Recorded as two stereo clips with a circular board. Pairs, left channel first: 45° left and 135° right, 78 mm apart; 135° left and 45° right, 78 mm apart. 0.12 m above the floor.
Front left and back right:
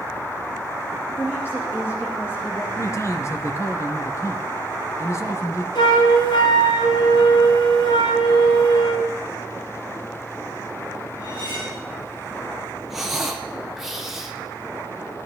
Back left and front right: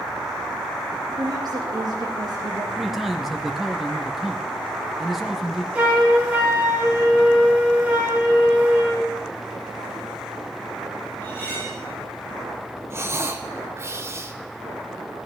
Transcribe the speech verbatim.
Perhaps it is because he was... Three times have they called on me to come, and as often did...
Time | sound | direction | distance
1.2 | a woman speaking | 15° right | 6 m
2.8 | a man speaking | 40° left | 1.3 m
5.8 | a flute | 30° left | 2.5 m
11.2 | cutlery clinking | 65° left | 7.5 m
12.9 | breathing | 55° right | 1.7 m